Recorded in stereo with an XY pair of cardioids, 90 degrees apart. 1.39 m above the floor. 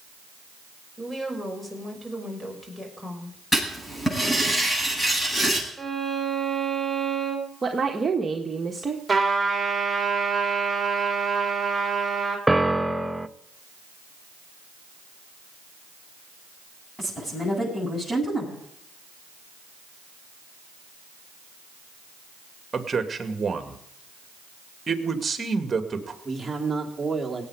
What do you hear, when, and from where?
1.0 s a woman speaking: 10° left, 6 m
3.5 s writing: 15° left, 9 m
5.8 s a violin: 5° left, 4 m
7.6 s a woman speaking: 30° right, 1.6 m
9.1 s a trumpet: 20° right, 4 m
12.5 s a piano: 5° right, 0.7 m
17.0 s a woman speaking: 15° left, 9 m
22.7 s a man speaking: 30° right, 2.5 m
26.2 s a man speaking: 15° right, 3 m